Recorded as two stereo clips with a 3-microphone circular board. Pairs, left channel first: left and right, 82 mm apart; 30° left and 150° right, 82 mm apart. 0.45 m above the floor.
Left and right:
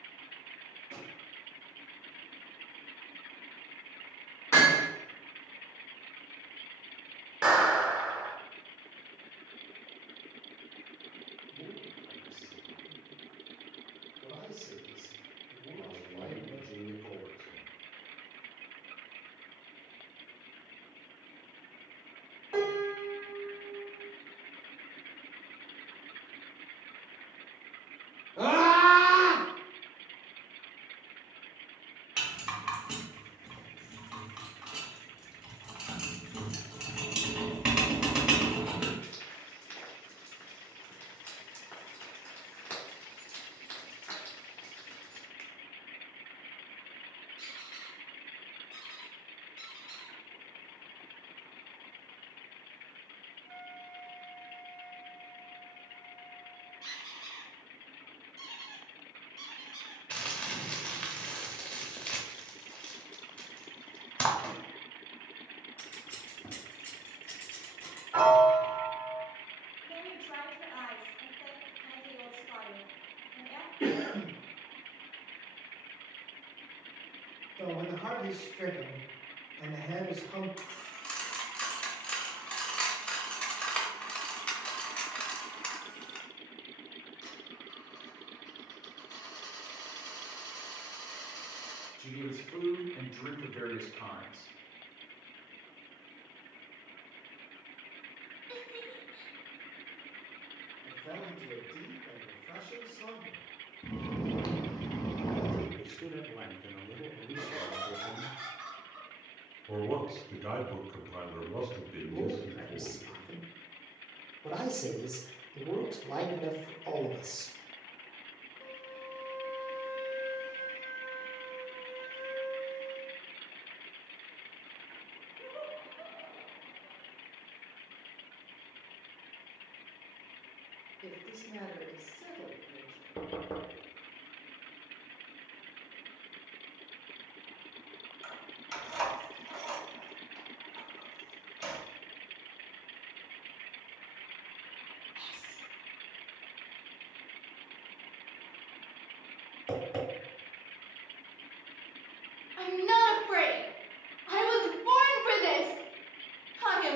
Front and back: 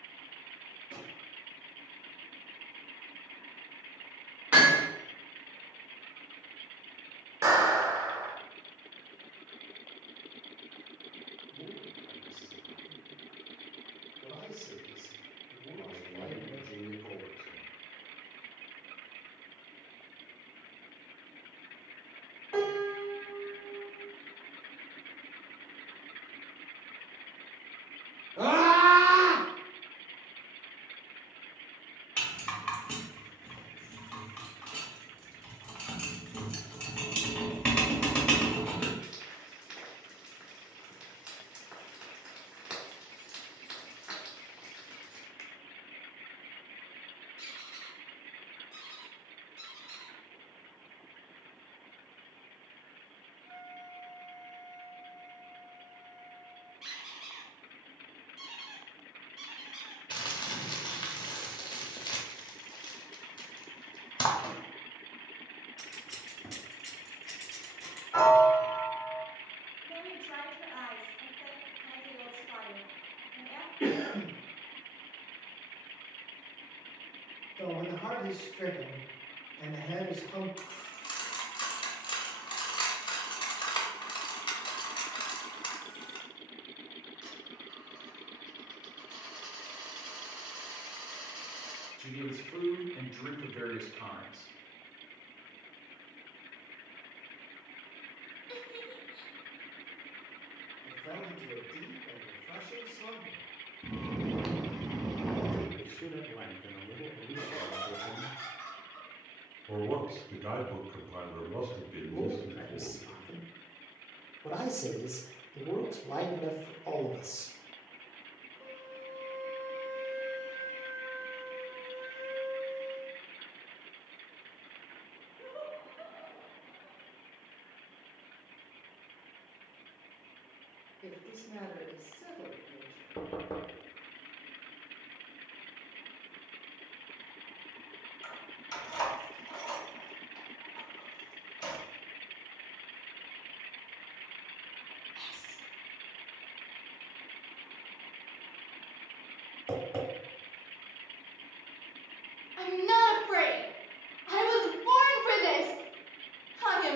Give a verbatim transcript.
Can you dry your eyes and take antioxidant? And F? So when the heart is stricken and the head is hung. She gave us food and drink of various kinds. I fell into a deep and refreshing slumber. They stood at length in a little police-style opening. Or what the guidebook compiler must have been Whoa, listening for. Simon. What I say is, the world's wide enough for all of us. If this matter is settled, Major. I'm not afraid. I was born for this. I am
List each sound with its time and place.
0.9 s a drawer: 35° left, 2.0 m
4.5 s hammering: 140° left, 1.8 m
7.4 s a clap: 160° right, 0.9 m
11.5 s a man speaking: 60° left, 1.8 m
15.8 s a man speaking: 70° left, 1.0 m
22.5 s a piano: 25° right, 1.2 m
28.4 s a scream: 165° left, 1.5 m
32.2 s a rattle: 25° right, 1.2 m
39.0 s frying: 140° left, 1.6 m
45.4 s a finger snap: 45° left, 0.7 m
47.4 s a squeak: 65° left, 1.8 m
53.5 s a flute: 135° left, 1.2 m
56.8 s a squeak: 125° left, 1.2 m
60.1 s crumpling: 15° left, 0.7 m
65.8 s scissors: 120° left, 1.2 m
68.1 s a piano: 20° right, 0.7 m
69.9 s a woman speaking: 60° left, 1.3 m
73.8 s a cough: 75° left, 1.4 m
77.6 s a man speaking: 5° left, 1.7 m
80.6 s a dropped coin: 15° left, 0.7 m
87.2 s a dropped coin: 130° left, 1.7 m
92.0 s a man speaking: 135° left, 2.0 m
98.5 s a giggle: 20° left, 0.6 m
100.8 s a man speaking: 90° left, 1.7 m
103.8 s snoring: 125° left, 0.5 m
105.8 s a man speaking: straight ahead, 0.7 m
107.3 s laughter: 20° right, 1.5 m
109.7 s a man speaking: 170° right, 1.2 m
112.1 s a man speaking: 10° left, 1.0 m
118.6 s a flute: 150° left, 1.0 m
125.4 s laughter: 65° left, 0.7 m
131.0 s a woman speaking: 80° left, 1.0 m
133.2 s knocking: 55° left, 0.6 m
138.2 s keys jangling: straight ahead, 1.3 m
145.2 s whispering: 50° right, 1.0 m
149.7 s tapping: 170° right, 1.2 m
152.6 s a shout: 35° left, 1.0 m